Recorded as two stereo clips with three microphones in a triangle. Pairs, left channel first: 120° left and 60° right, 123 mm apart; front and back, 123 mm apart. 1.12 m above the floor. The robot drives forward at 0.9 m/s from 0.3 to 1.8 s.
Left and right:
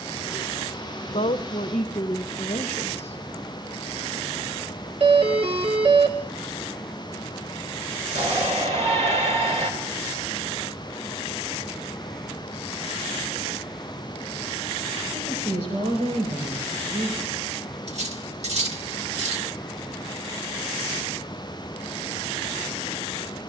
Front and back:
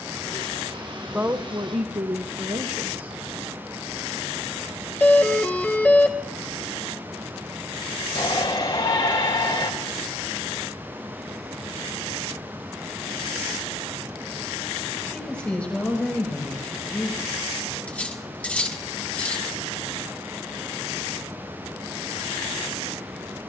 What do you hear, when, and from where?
1.1 s a woman speaking: 100° left, 0.6 m; by 3.2 s 145° left, 1.0 m
5.0 s a doorbell: 70° right, 1.3 m
8.2 s a shout: 35° right, 3.5 m
15.1 s a woman speaking: 75° right, 4.5 m
17.9 s cutlery clinking: 75° right, 1.8 m